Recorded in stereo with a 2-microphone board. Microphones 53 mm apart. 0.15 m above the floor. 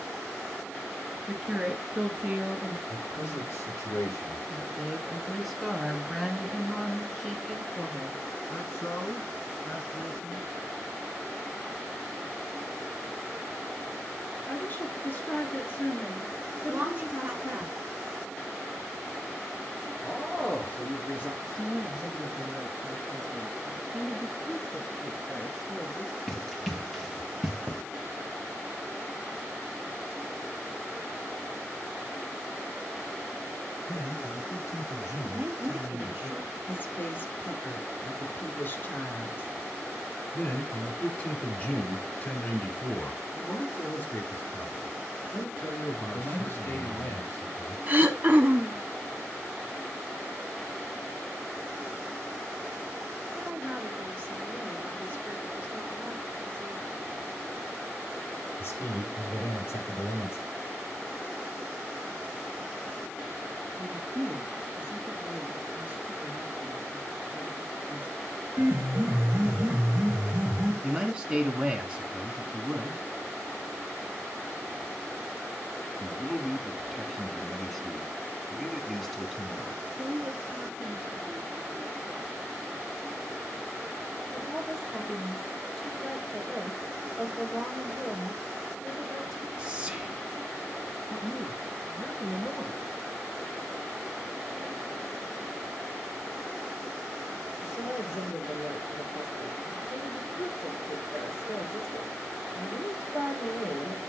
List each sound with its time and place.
1.3 s a woman speaking: 15° right (ahead or behind), 2 m; by 2.8 s 35° right (ahead or behind), 2.5 m
2.9 s a man speaking: 50° left (ahead or behind), 5.5 m
4.5 s a woman speaking: centre (ahead or behind), 1.9 m
8.5 s a man speaking: 45° left (ahead or behind), 1.4 m
14.4 s a woman speaking: 40° left (ahead or behind), 2.5 m
16.7 s a woman speaking: 40° right (ahead or behind), 2.5 m
20.0 s a man speaking: 35° left (ahead or behind), 2.5 m
21.4 s a woman speaking: centre (ahead or behind), 1.4 m
26.3 s running footsteps: 5° left (ahead or behind), 2 m; by 27.6 s 10° right (ahead or behind), 1.5 m
27.7 s a thud: 75° right (ahead or behind), 1.8 m
33.9 s a man speaking: 55° left (ahead or behind), 6 m
35.3 s a woman speaking: 45° right (ahead or behind), 2.0 m
36.7 s a woman speaking: 40° left (ahead or behind), 1.7 m
40.3 s a man speaking: 25° left (ahead or behind), 1.9 m
43.3 s a man speaking: 35° left (ahead or behind), 1.9 m
46.1 s a man speaking: 40° left (ahead or behind), 4.5 m
47.9 s throat clearing: 35° right (ahead or behind), 1.0 m
53.3 s a woman speaking: 35° right (ahead or behind), 2.5 m
58.6 s a man speaking: 45° left (ahead or behind), 4.5 m
63.8 s a man speaking: 30° right (ahead or behind), 2.5 m
68.5 s a piano: 40° right (ahead or behind), 2.5 m
70.8 s a man speaking: 20° right (ahead or behind), 1.2 m
76.0 s a man speaking: centre (ahead or behind), 1.2 m
80.0 s a woman speaking: 45° right (ahead or behind), 1.7 m
84.3 s a woman speaking: 5° right (ahead or behind), 2.5 m
89.6 s whispering: 25° right (ahead or behind), 1.5 m
91.1 s a man speaking: 10° left (ahead or behind), 2 m
97.6 s a woman speaking: 55° left (ahead or behind), 5.5 m